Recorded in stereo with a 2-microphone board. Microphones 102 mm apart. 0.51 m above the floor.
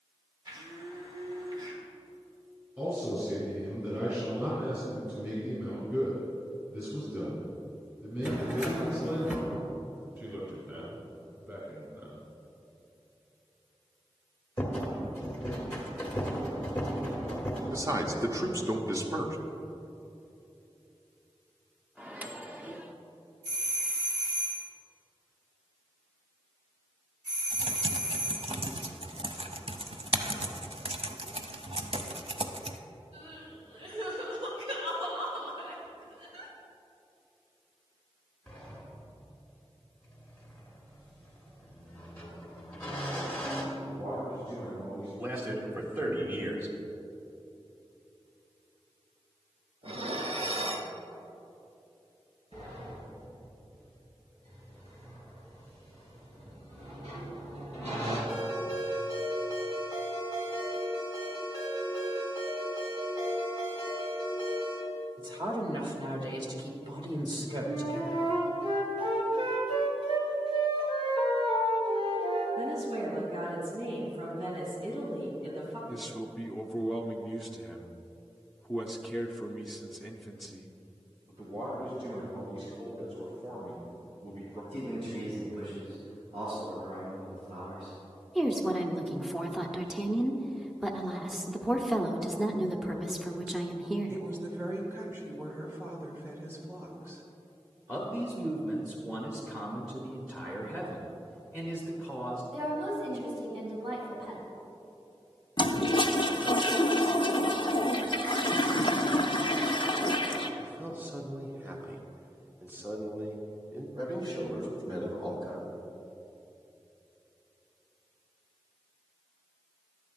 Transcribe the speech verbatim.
Also say to him that I shall not ask him to make the amount good. This was done. The man that made his landlord. She looked at that, back at that. Besides, the troops don't disperse. Lasted for thirty years. It's hard enough nowadays to keep body and spirit together. Venezuela got its name from Venice, Italy, in the far. This will be overwhelming news to him, who has cared for me since infancy. The waters doing all these colds were forming will be broken. Trees and bushes also are growing with flowers. Here's what I'm looking for, thought D'Artagnan. But alas, the poor fellow does not know the purpose for which I am here. It was the very country where her father fed his flocks. Of these movements, one is common to the entire heaven, and is the cause. They are most interesting and delightful petals. I felt suddenly happy, and suddenly in rubbing shoulders with men of all kinds.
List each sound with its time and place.
0.5 s a blender: 40° right (ahead or behind), 1.6 m
2.8 s a man speaking: 30° right (ahead or behind), 3 m
8.2 s a drawer: 20° right (ahead or behind), 1.6 m
10.2 s a man speaking: 25° right (ahead or behind), 2.5 m
14.6 s a rattle: 10° left (ahead or behind), 1.6 m
17.7 s a man speaking: 30° right (ahead or behind), 0.8 m
22.0 s a microwave: 15° right (ahead or behind), 0.6 m
23.4 s a doorbell: 40° right (ahead or behind), 2.0 m
27.5 s typing on a keyboard: 60° right (ahead or behind), 0.6 m
33.1 s crying: 60° right (ahead or behind), 1.8 m
38.5 s a sliding door: 10° left (ahead or behind), 1.7 m
43.7 s a man speaking: 75° right (ahead or behind), 3.5 m
45.2 s a man speaking: 20° right (ahead or behind), 1.4 m
49.8 s dishes clattering: 65° right (ahead or behind), 0.8 m
52.5 s a sliding door: 80° right, 3 m
58.3 s a ringtone: 40° right (ahead or behind), 3 m
65.2 s a woman speaking: 45° right (ahead or behind), 1.4 m
67.7 s a flute: 50° right (ahead or behind), 1.8 m
72.6 s a woman speaking: 60° right (ahead or behind), 3.5 m
75.9 s a man speaking: centre (ahead or behind), 0.7 m
81.3 s a man speaking: 55° right (ahead or behind), 1.8 m
84.7 s a man speaking: 70° right (ahead or behind), 2.5 m
88.3 s a woman speaking: 5° right (ahead or behind), 0.8 m
94.1 s a woman speaking: 25° right (ahead or behind), 1.5 m
97.9 s a man speaking: 10° right (ahead or behind), 1.1 m
102.5 s a woman speaking: 55° right (ahead or behind), 3 m
105.6 s a toilet flushing: 45° left (ahead or behind), 0.5 m
110.6 s a man speaking: 20° right (ahead or behind), 0.8 m
114.0 s a man speaking: 45° right (ahead or behind), 2 m